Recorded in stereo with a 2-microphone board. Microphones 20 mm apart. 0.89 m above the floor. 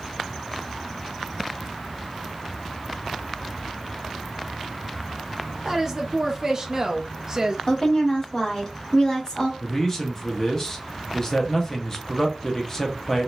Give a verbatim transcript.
How does the poor fish know? Says, open your mouth wide, relax all. The reason for this is that nothing is corrupted except by its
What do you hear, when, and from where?
5.7 s a woman speaking: 25° right (ahead or behind), 1.4 m; by 7.6 s 30° right (ahead or behind), 0.5 m
7.7 s a woman speaking: 30° left (ahead or behind), 2 m
9.6 s a man speaking: 20° left (ahead or behind), 1.2 m